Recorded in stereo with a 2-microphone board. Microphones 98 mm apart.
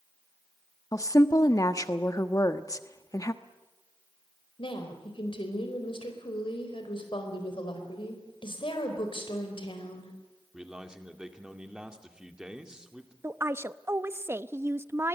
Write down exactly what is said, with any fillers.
How simple and natural were her words, and how Now, he continued when Mister Cooley had responded with alacrity, is there a bookstore in town? Realizing that they can only last a few days, we've So I shall always say he used my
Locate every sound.
0.9 s a woman speaking: 35° left (ahead or behind), 1.2 m
4.6 s a woman speaking: 65° left (ahead or behind), 4.5 m
10.5 s a man speaking: 10° right (ahead or behind), 2 m
13.2 s a woman speaking: 25° right (ahead or behind), 0.6 m